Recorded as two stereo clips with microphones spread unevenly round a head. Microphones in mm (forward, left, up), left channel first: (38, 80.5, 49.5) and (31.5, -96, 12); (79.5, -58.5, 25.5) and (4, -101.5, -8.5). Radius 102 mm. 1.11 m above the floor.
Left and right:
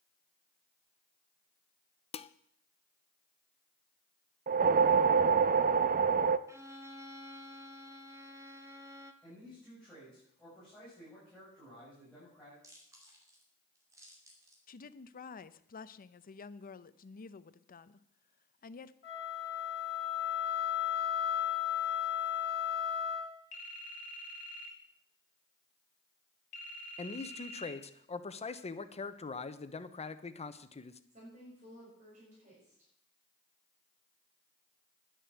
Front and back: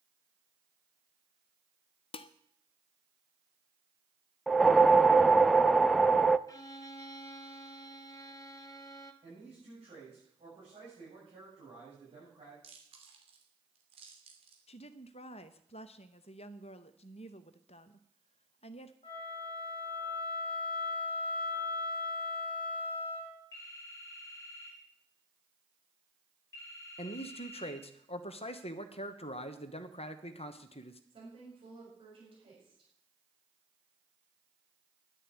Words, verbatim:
And these two traits are precisely what characterize the democratic... She didn't rise, blushing as a young girl at Geneva would have done, and yet... And these two traits are precisely what characterize the democratically constituted... Something full of urgent haste.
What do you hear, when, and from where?
2.1 s dishes clattering: 30° left, 0.6 m
4.5 s a whoosh: 45° right, 0.6 m
6.5 s a violin: 15° right, 1.4 m
9.2 s a man speaking: 175° left, 8 m
12.6 s chewing: 165° right, 2.5 m
14.7 s a woman speaking: 45° left, 0.8 m
19.0 s a flute: 65° left, 2 m
23.5 s a phone ringing: 105° left, 2 m
27.0 s a man speaking: 30° left, 1.1 m
31.1 s a woman speaking: 145° right, 7 m